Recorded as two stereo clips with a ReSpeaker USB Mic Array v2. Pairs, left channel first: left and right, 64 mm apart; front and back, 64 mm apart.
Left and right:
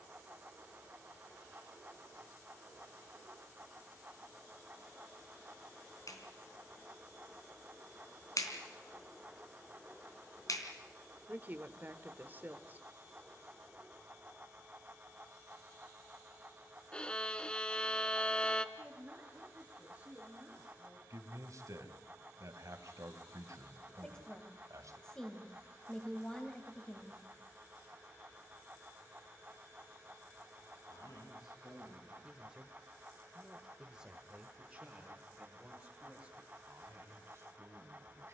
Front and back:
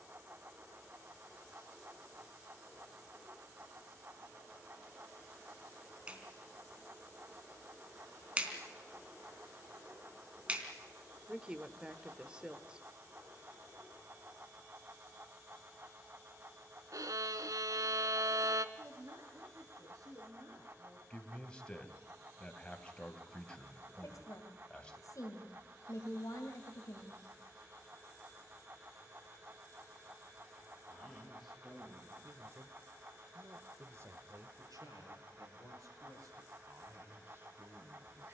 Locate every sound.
6.1 s a clap: 110° left, 3 m
11.3 s a woman speaking: 120° right, 1.3 m
16.9 s a violin: 160° left, 0.8 m
18.8 s a woman speaking: 160° right, 6 m
21.1 s a man speaking: 75° right, 3 m
24.0 s a woman speaking: 20° left, 2 m
30.9 s a man speaking: 90° left, 10 m
32.2 s a man speaking: 165° right, 1.3 m
34.6 s a man speaking: 165° right, 7.5 m
36.7 s a man speaking: 130° right, 4 m